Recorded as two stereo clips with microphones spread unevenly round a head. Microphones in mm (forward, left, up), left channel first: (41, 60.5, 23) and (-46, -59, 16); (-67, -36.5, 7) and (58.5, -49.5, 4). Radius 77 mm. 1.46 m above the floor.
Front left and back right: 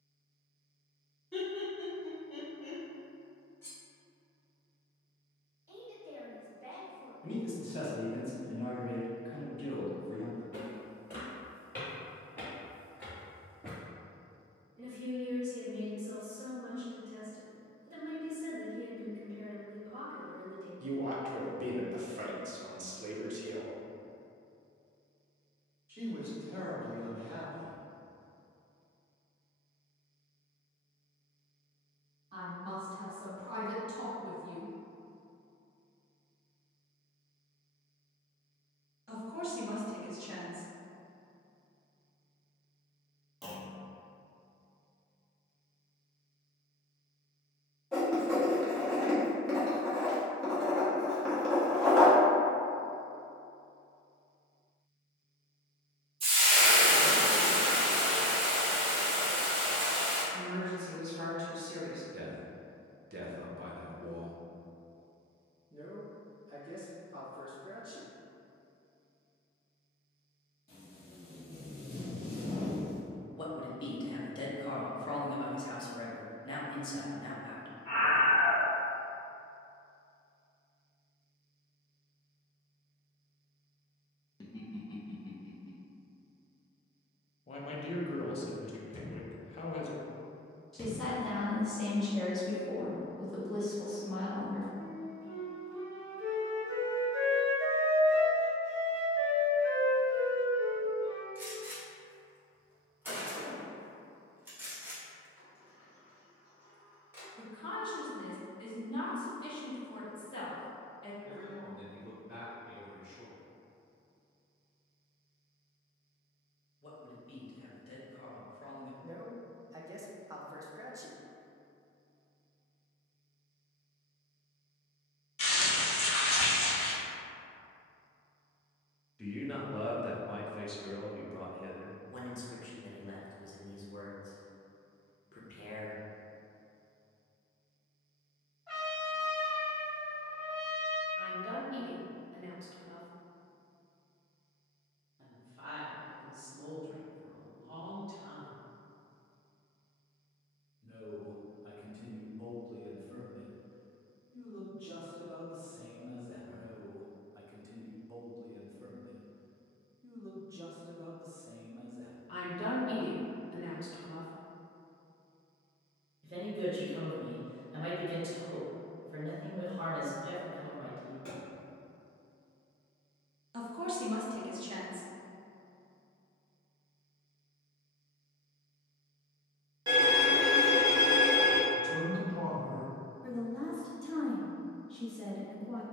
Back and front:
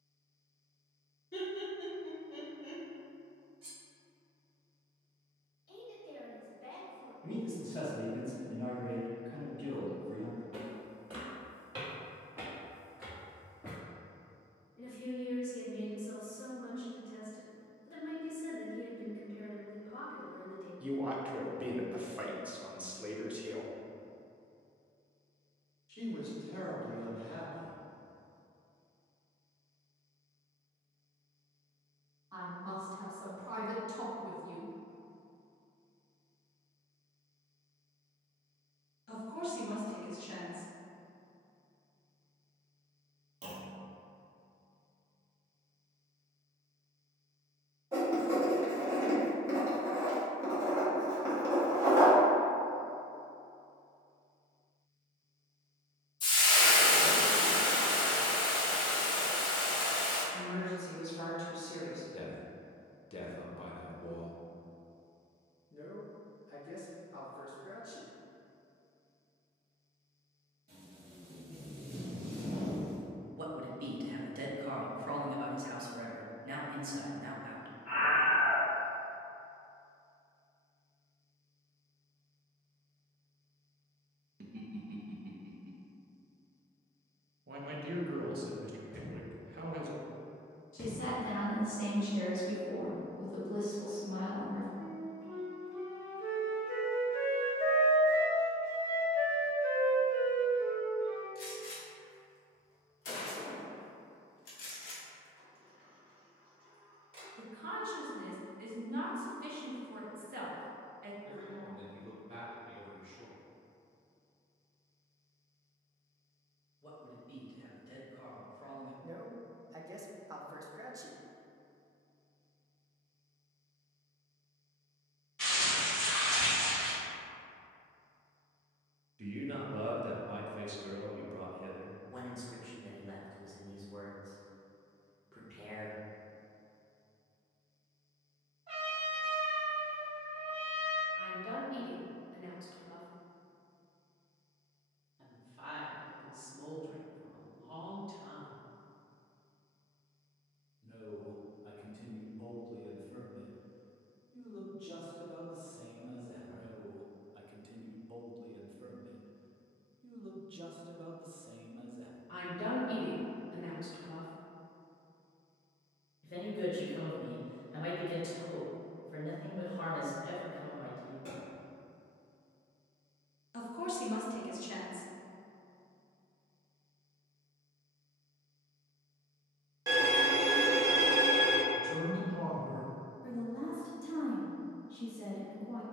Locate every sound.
1.3 s laughter: 140° left, 1.4 m; by 2.8 s 90° left, 1.1 m
3.6 s cutlery clinking: 10° right, 0.9 m
5.7 s a woman speaking: 160° left, 1.9 m
7.2 s a man speaking: 105° left, 1.2 m
10.5 s footsteps: 10° right, 2.0 m; by 13.8 s 125° left, 1.5 m
14.8 s a woman speaking: 165° left, 1.9 m
20.8 s a man speaking: 85° right, 0.7 m
25.9 s a man speaking: 155° left, 1.3 m
32.3 s a woman speaking: 70° right, 1.3 m
39.1 s a woman speaking: 160° left, 2.0 m
43.4 s a clunk: 35° right, 0.7 m
47.9 s writing: 20° right, 0.9 m
56.2 s frying: 160° right, 0.8 m
60.3 s a woman speaking: 160° right, 0.9 m
62.1 s a man speaking: 150° right, 0.7 m
65.7 s a man speaking: 175° left, 1.8 m
70.7 s tape being pulled: 5° left, 1.3 m
73.4 s a man speaking: 10° right, 0.7 m
77.8 s a scream: 125° left, 1.9 m
84.4 s laughter: 10° right, 0.5 m
87.5 s a man speaking: straight ahead, 0.6 m
88.9 s a thud: 85° left, 1.1 m
90.7 s a woman speaking: 140° left, 1.4 m
94.8 s a flute: 65° right, 1.5 m
101.3 s a gunshot: 155° left, 1.0 m
105.4 s a sliding door: 50° right, 1.3 m
107.4 s a woman speaking: 5° right, 0.8 m
111.2 s a man speaking: 50° right, 1.1 m
116.8 s a man speaking: 105° left, 1.0 m
119.0 s a man speaking: 65° right, 0.5 m
125.4 s crumpling: 90° left, 0.9 m
129.2 s a man speaking: 30° right, 0.6 m
132.1 s a man speaking: 85° left, 0.8 m
138.7 s a trumpet: 30° right, 1.5 m
141.2 s a woman speaking: 170° right, 1.0 m
145.2 s a woman speaking: 55° right, 0.7 m
150.8 s a man speaking: 135° left, 1.8 m
156.5 s a man speaking: 55° right, 0.6 m
162.3 s a woman speaking: 105° left, 1.3 m
166.2 s a man speaking: straight behind, 1.0 m
171.2 s a thud: 135° left, 1.8 m
173.5 s a woman speaking: straight behind, 0.6 m
179.9 s a violin: 65° right, 0.9 m
181.7 s a man speaking: 155° left, 1.9 m
183.2 s a woman speaking: 140° left, 1.0 m